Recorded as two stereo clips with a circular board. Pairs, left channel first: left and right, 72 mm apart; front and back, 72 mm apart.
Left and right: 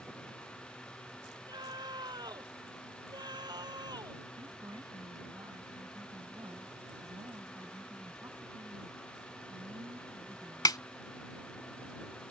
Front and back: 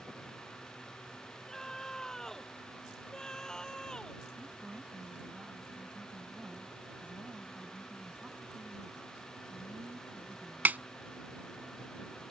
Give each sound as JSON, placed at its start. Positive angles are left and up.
{"t": 1.5, "sound": "a scream", "azimuth_deg": -85}
{"t": 4.4, "sound": "a woman speaking", "azimuth_deg": -110}
{"t": 10.7, "sound": "a snare drum", "azimuth_deg": 115}